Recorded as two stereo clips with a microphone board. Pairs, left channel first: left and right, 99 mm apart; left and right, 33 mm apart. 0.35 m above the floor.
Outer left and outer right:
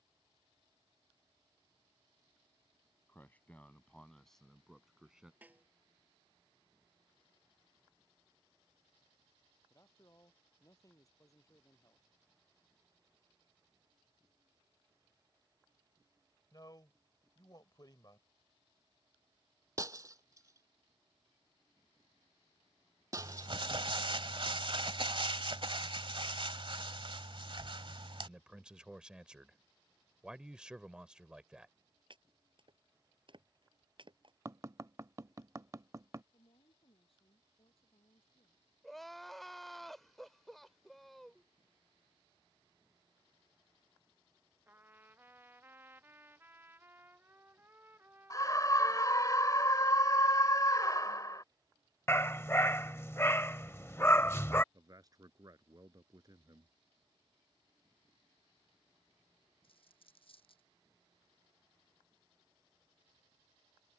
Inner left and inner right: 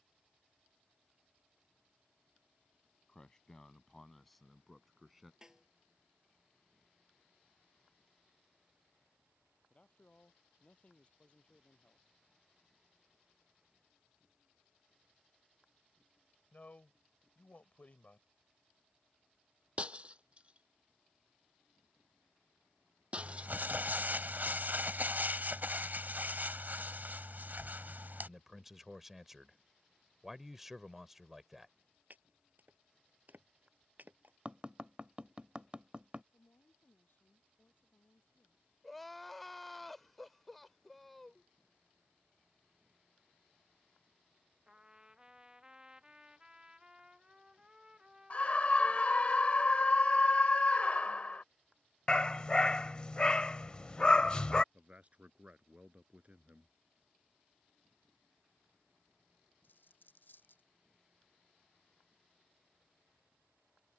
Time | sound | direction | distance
3.1 | a man speaking | 20° left (ahead or behind) | ?
5.4 | a snare drum | 15° right (ahead or behind) | ?
9.7 | a man speaking | 30° left (ahead or behind) | ?
16.5 | a man speaking | 40° left (ahead or behind) | ?
19.8 | breaking glass | 35° right (ahead or behind) | ?
23.2 | crumpling | 55° right (ahead or behind) | ?
28.2 | a man speaking | 10° right (ahead or behind) | ?
32.1 | chopping | 50° right (ahead or behind) | ?
34.5 | tapping | 30° right (ahead or behind) | ?
36.3 | a woman speaking | 65° left (ahead or behind) | ?
38.8 | crying | centre (ahead or behind) | ?
44.7 | a trumpet | 20° right (ahead or behind) | ?
48.3 | a scream | 35° left (ahead or behind) | ?
52.1 | a dog barking | 25° left (ahead or behind) | ?
54.7 | a man speaking | 35° right (ahead or behind) | ?
59.6 | a dropped coin | 60° left (ahead or behind) | ?